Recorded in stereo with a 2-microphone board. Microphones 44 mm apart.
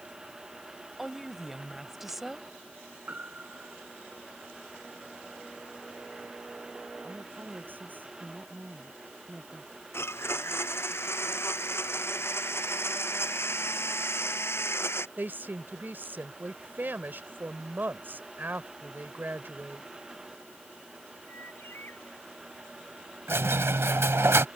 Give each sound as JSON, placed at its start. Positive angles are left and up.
{"t": 1.0, "sound": "a woman speaking", "side_deg": -5}
{"t": 3.1, "sound": "a piano", "side_deg": -35}
{"t": 7.0, "sound": "a woman speaking", "side_deg": -45}
{"t": 9.9, "sound": "a blender", "side_deg": 70}
{"t": 15.2, "sound": "a woman speaking", "side_deg": -50}
{"t": 21.3, "sound": "a bird", "side_deg": 55}
{"t": 23.3, "sound": "a squeak", "side_deg": -75}